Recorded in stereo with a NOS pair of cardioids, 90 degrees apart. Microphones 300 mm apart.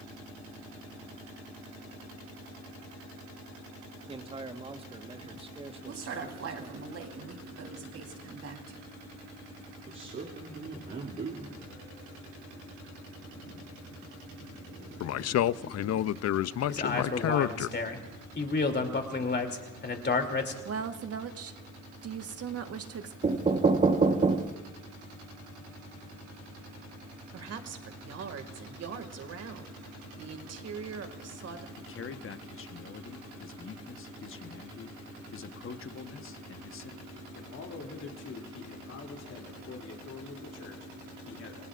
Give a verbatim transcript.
The entire monster measured scarcely. We'll start our flyer from the lake and we propose a base to come back to. Certainly can do. For myself, I know that there is much His of eyes my were character. Staring. He reeled on buckling legs and a dark red. Well, Savelich, do you still not wish to explain? Perhaps for yards and yards around, the interior of the Sodom carried back his humility, his meekness, his humanity, his approachableness, and his sin. And although hitherto he had bowed his head before the authority of the church, he had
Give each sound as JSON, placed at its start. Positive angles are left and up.
{"t": 4.1, "sound": "a man speaking", "azimuth_deg": -20, "distance_m": 1.4}
{"t": 5.9, "sound": "a woman speaking", "azimuth_deg": -55, "distance_m": 3.5}
{"t": 9.8, "sound": "a man speaking", "azimuth_deg": -40, "distance_m": 3.0}
{"t": 15.0, "sound": "a man speaking", "azimuth_deg": 55, "distance_m": 0.5}
{"t": 16.7, "sound": "a man speaking", "azimuth_deg": 35, "distance_m": 3.0}
{"t": 20.6, "sound": "a woman speaking", "azimuth_deg": -55, "distance_m": 1.5}
{"t": 23.2, "sound": "knocking", "azimuth_deg": -25, "distance_m": 1.2}
{"t": 27.3, "sound": "a woman speaking", "azimuth_deg": -55, "distance_m": 2.0}
{"t": 31.8, "sound": "a man speaking", "azimuth_deg": 45, "distance_m": 1.2}
{"t": 37.4, "sound": "a man speaking", "azimuth_deg": 60, "distance_m": 2.5}